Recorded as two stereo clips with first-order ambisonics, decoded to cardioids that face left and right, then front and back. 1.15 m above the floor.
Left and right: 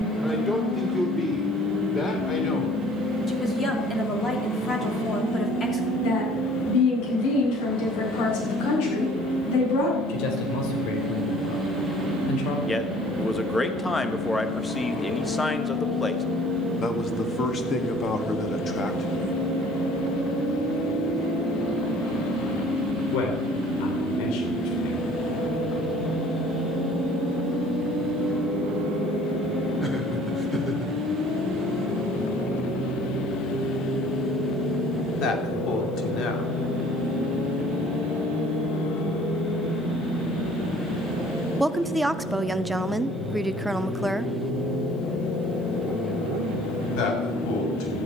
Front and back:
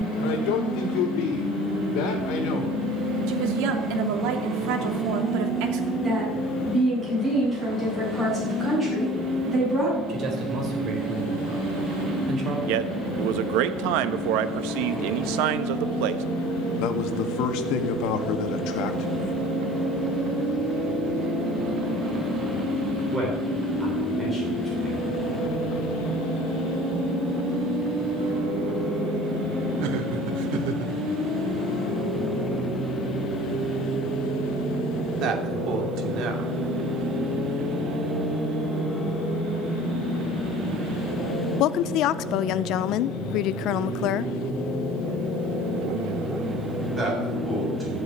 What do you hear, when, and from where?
0.2 s a man speaking: 5° left, 3.5 m; by 2.8 s 40° left, 4 m
3.3 s a woman speaking: 165° left, 3 m
6.0 s a woman speaking: 105° left, 8.5 m
10.1 s a man speaking: 125° left, 4 m
12.7 s a man speaking: 170° left, 1.1 m
16.8 s a man speaking: 25° left, 1.7 m
23.1 s a man speaking: 105° left, 3.5 m
29.8 s laughter: 175° left, 2.5 m
35.2 s a man speaking: 135° left, 2.5 m
41.6 s a woman speaking: 5° right, 0.6 m
47.0 s a man speaking: 100° left, 7.5 m